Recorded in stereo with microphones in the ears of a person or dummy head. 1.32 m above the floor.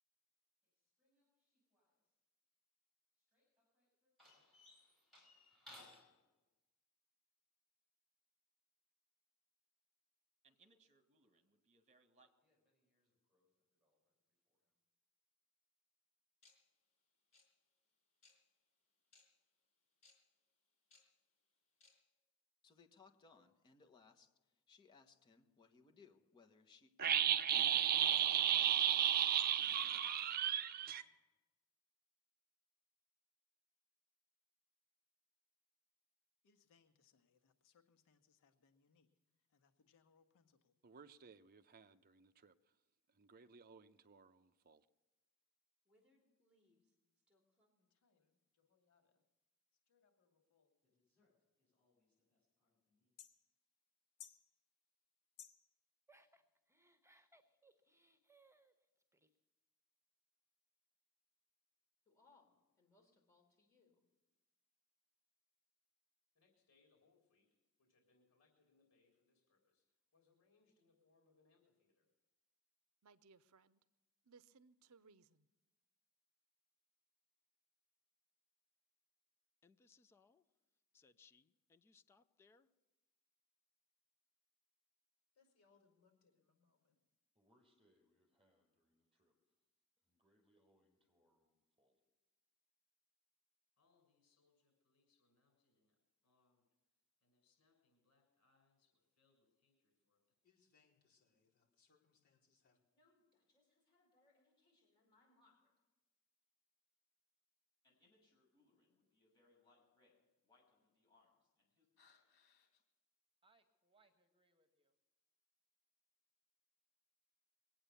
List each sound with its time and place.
0.6 s a woman speaking: 10° right (ahead or behind), 6.5 m
4.2 s a door slam: centre (ahead or behind), 5.5 m
10.4 s a man speaking: 35° right (ahead or behind), 1.7 m
12.4 s a man speaking: centre (ahead or behind), 8 m
16.4 s ticking: 35° left (ahead or behind), 4.5 m
22.6 s a man speaking: 25° left (ahead or behind), 1.5 m
27.0 s a scream: 45° right (ahead or behind), 0.8 m
36.4 s a man speaking: 75° left (ahead or behind), 1.3 m
40.8 s a man speaking: 45° right (ahead or behind), 0.6 m
45.9 s a woman speaking: 5° right (ahead or behind), 3 m
47.8 s a woman speaking: 80° left, 2.5 m
50.8 s a man speaking: 10° left (ahead or behind), 8.5 m
53.2 s hammering: 50° left (ahead or behind), 1.0 m
56.1 s laughter: 15° right (ahead or behind), 0.9 m
62.0 s a woman speaking: 15° left (ahead or behind), 3.5 m
66.3 s a man speaking: 85° left, 3.5 m
73.0 s a woman speaking: 70° right (ahead or behind), 0.6 m
79.6 s a man speaking: 15° left (ahead or behind), 0.5 m
85.3 s a woman speaking: 80° left, 5 m
87.3 s a man speaking: 25° right (ahead or behind), 5 m
93.8 s a man speaking: 85° left, 6.5 m
100.4 s a man speaking: 50° left (ahead or behind), 4.5 m
102.9 s a woman speaking: 25° left (ahead or behind), 5.5 m
107.8 s a man speaking: 20° left (ahead or behind), 7 m
112.0 s breathing: 65° left (ahead or behind), 3 m
113.4 s a woman speaking: 25° right (ahead or behind), 1.0 m